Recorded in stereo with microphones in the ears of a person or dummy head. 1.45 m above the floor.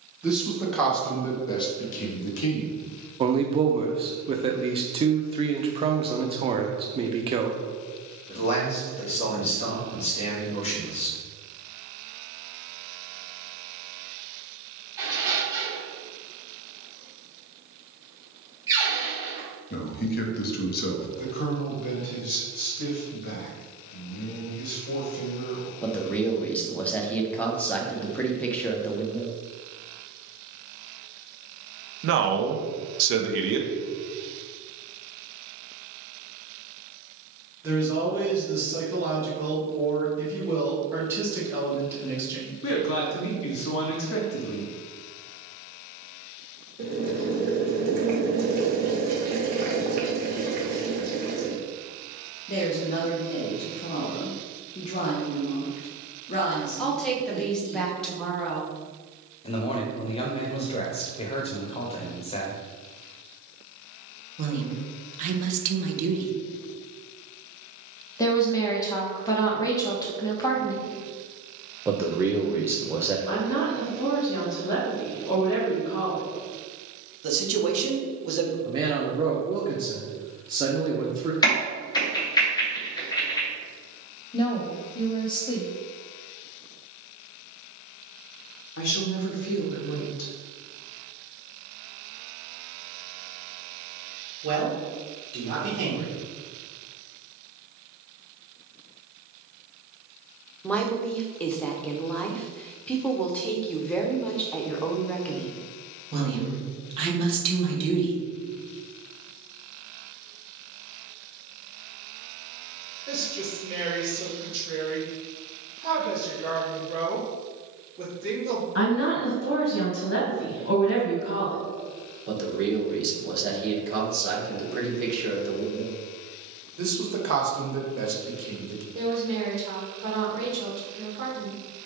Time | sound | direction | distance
0.2 | a man speaking | 5° right (ahead or behind) | 1.9 m
3.2 | a man speaking | 25° right (ahead or behind) | 0.5 m
8.3 | a man speaking | 35° left (ahead or behind) | 1.7 m
15.0 | a squeak | 20° right (ahead or behind) | 1.8 m
19.7 | a man speaking | 55° left (ahead or behind) | 0.7 m
21.2 | a man speaking | 60° left (ahead or behind) | 1.0 m
25.8 | a man speaking | 5° left (ahead or behind) | 0.7 m
32.0 | a man speaking | 75° right (ahead or behind) | 0.7 m
37.6 | a man speaking | 15° right (ahead or behind) | 2.0 m
42.6 | a man speaking | 70° left (ahead or behind) | 0.7 m
46.8 | boiling | 45° right (ahead or behind) | 1.0 m
52.5 | a woman speaking | 40° left (ahead or behind) | 0.8 m
56.8 | a woman speaking | centre (ahead or behind) | 1.2 m
59.4 | a man speaking | 30° left (ahead or behind) | 0.6 m
64.4 | a woman speaking | 45° right (ahead or behind) | 0.9 m
68.2 | a woman speaking | 20° left (ahead or behind) | 1.1 m
71.8 | a man speaking | 10° right (ahead or behind) | 0.7 m
73.3 | a woman speaking | 20° left (ahead or behind) | 1.9 m
77.2 | a man speaking | 40° right (ahead or behind) | 1.4 m
78.7 | a man speaking | 20° right (ahead or behind) | 0.6 m
81.4 | a crack | 20° left (ahead or behind) | 1.1 m
84.3 | a woman speaking | 25° left (ahead or behind) | 0.7 m
88.8 | a woman speaking | 70° left (ahead or behind) | 0.9 m
94.4 | a man speaking | 60° right (ahead or behind) | 1.4 m
100.6 | a woman speaking | 10° left (ahead or behind) | 0.6 m
106.1 | a woman speaking | 30° right (ahead or behind) | 1.5 m
113.1 | a woman speaking | 35° right (ahead or behind) | 1.8 m
118.8 | a woman speaking | 85° left | 1.7 m
122.3 | a man speaking | 55° right (ahead or behind) | 1.6 m
126.8 | a man speaking | 70° right (ahead or behind) | 1.2 m
128.9 | a woman speaking | 50° right (ahead or behind) | 1.7 m